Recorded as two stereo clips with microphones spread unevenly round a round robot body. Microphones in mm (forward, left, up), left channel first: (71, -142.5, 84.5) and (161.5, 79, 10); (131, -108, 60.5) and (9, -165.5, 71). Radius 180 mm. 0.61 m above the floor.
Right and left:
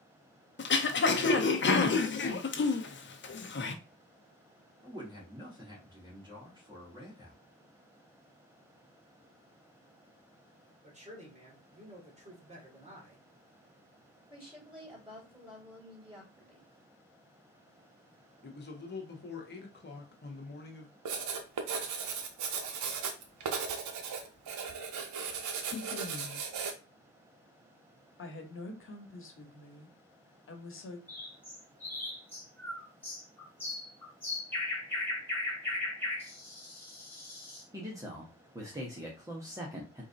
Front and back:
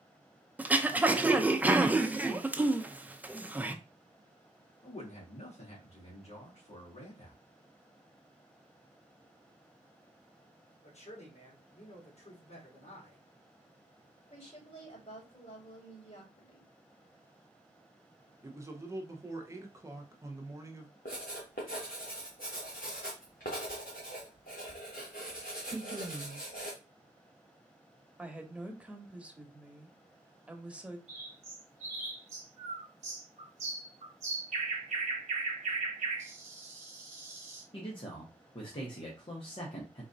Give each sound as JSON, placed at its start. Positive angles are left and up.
{"t": 0.6, "sound": "throat clearing", "azimuth_deg": -75, "distance_m": 0.8}
{"t": 4.8, "sound": "a man speaking", "azimuth_deg": 10, "distance_m": 2.5}
{"t": 10.8, "sound": "a man speaking", "azimuth_deg": 25, "distance_m": 2.0}
{"t": 14.3, "sound": "a woman speaking", "azimuth_deg": -5, "distance_m": 2.5}
{"t": 18.4, "sound": "a man speaking", "azimuth_deg": -110, "distance_m": 1.0}
{"t": 21.1, "sound": "writing", "azimuth_deg": 75, "distance_m": 0.7}
{"t": 25.7, "sound": "a woman speaking", "azimuth_deg": -150, "distance_m": 1.1}
{"t": 28.2, "sound": "a woman speaking", "azimuth_deg": -70, "distance_m": 1.4}
{"t": 31.1, "sound": "a bird", "azimuth_deg": 160, "distance_m": 0.8}
{"t": 37.7, "sound": "a man speaking", "azimuth_deg": 15, "distance_m": 1.2}